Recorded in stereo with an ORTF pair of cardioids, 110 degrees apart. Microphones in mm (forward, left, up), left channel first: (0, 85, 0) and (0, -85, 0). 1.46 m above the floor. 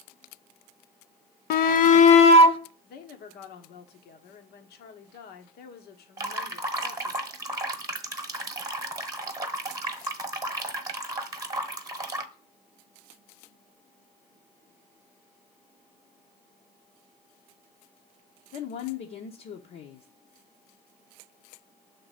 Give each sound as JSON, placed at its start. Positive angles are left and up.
{"t": 1.5, "sound": "a shout", "azimuth_deg": 60, "distance_m": 0.5}
{"t": 2.8, "sound": "a woman speaking", "azimuth_deg": 70, "distance_m": 1.2}
{"t": 6.2, "sound": "dripping", "azimuth_deg": -20, "distance_m": 1.1}
{"t": 18.5, "sound": "a woman speaking", "azimuth_deg": 60, "distance_m": 1.0}